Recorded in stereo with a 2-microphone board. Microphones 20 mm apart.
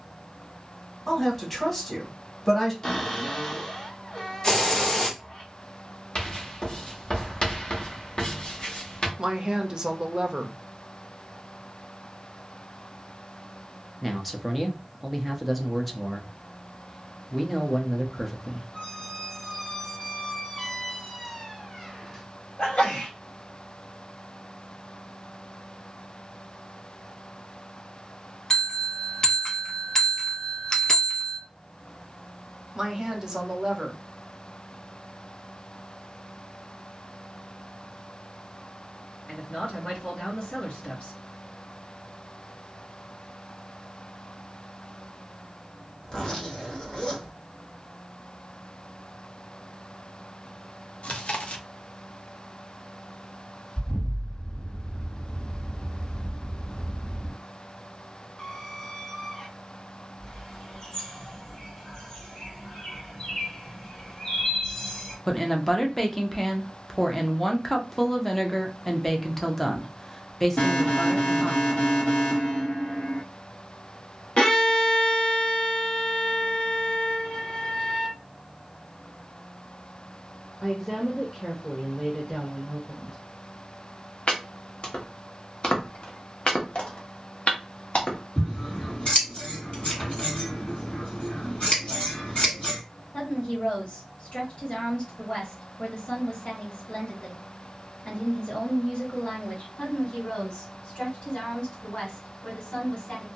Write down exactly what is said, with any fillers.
I'll have to trust you, but I... My hand is on the lever. Now, Sophronia, only half a dozen words more. We know one another perfectly. My hand is on the lever. And if not, I might fall down the cellar steps. Put in a buttered baking pan, pour in one cup full of vinegar, and bake until done, basting with butter and olive oil. I examined it carefully and laid it down unopened. Suddenly he rose, stretched his arms to the west, where the sun was setting splendidly, and in his own musical language, suddenly he rose, stretched his arms to the west, where the sun was setting.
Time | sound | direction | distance
1.1 | a woman speaking | 10° left (ahead or behind) | 1.4 m
2.8 | a cupboard door | 30° left (ahead or behind) | 1.1 m
4.4 | a hiss | 30° left (ahead or behind) | 1.2 m
6.2 | writing | 55° left (ahead or behind) | 0.9 m
9.2 | a woman speaking | 45° right (ahead or behind) | 0.6 m
14.0 | a man speaking | 5° right (ahead or behind) | 0.6 m
18.7 | a squeak | 25° left (ahead or behind) | 0.9 m
22.6 | a sneeze | 60° left (ahead or behind) | 1.9 m
28.5 | a bell | 25° left (ahead or behind) | 0.7 m
32.8 | a woman speaking | 35° right (ahead or behind) | 0.9 m
39.3 | a man speaking | 60° left (ahead or behind) | 1.7 m
46.0 | a zipper | 30° left (ahead or behind) | 1.3 m
51.0 | chewing | 65° left (ahead or behind) | 0.5 m
53.8 | an explosion | 65° left (ahead or behind) | 2 m
58.4 | a squeak | 35° left (ahead or behind) | 0.8 m
60.2 | a bird | 30° left (ahead or behind) | 1.8 m
65.3 | a woman speaking | 10° left (ahead or behind) | 0.6 m
70.6 | an alarm | 70° left (ahead or behind) | 1.3 m
74.4 | a violin | 55° left (ahead or behind) | 1.0 m
80.6 | a woman speaking | 5° left (ahead or behind) | 0.7 m
84.3 | chopping | 60° left (ahead or behind) | 0.8 m
88.4 | scissors | 65° left (ahead or behind) | 2 m
93.1 | a woman speaking | 55° left (ahead or behind) | 1.6 m
99.8 | a woman speaking | 75° left (ahead or behind) | 1.9 m